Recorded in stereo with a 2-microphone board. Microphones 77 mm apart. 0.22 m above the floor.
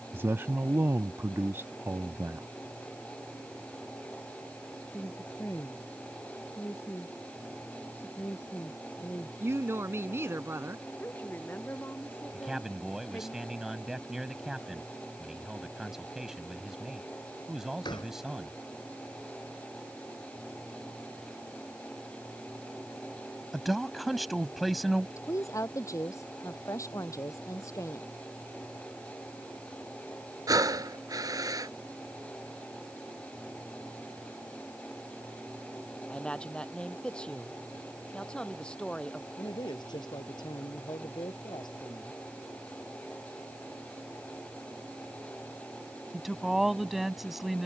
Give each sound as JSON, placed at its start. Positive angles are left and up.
{"t": 0.1, "sound": "a man speaking", "side_deg": -35}
{"t": 4.9, "sound": "a woman speaking", "side_deg": 35}
{"t": 9.4, "sound": "a woman speaking", "side_deg": -35}
{"t": 11.0, "sound": "a woman speaking", "side_deg": 25}
{"t": 12.3, "sound": "a man speaking", "side_deg": -5}
{"t": 17.9, "sound": "a thud", "side_deg": 80}
{"t": 23.5, "sound": "a man speaking", "side_deg": 0}
{"t": 25.2, "sound": "a woman speaking", "side_deg": 45}
{"t": 30.5, "sound": "breathing", "side_deg": -55}
{"t": 36.1, "sound": "a man speaking", "side_deg": 10}
{"t": 39.4, "sound": "a man speaking", "side_deg": 70}
{"t": 46.1, "sound": "a woman speaking", "side_deg": -5}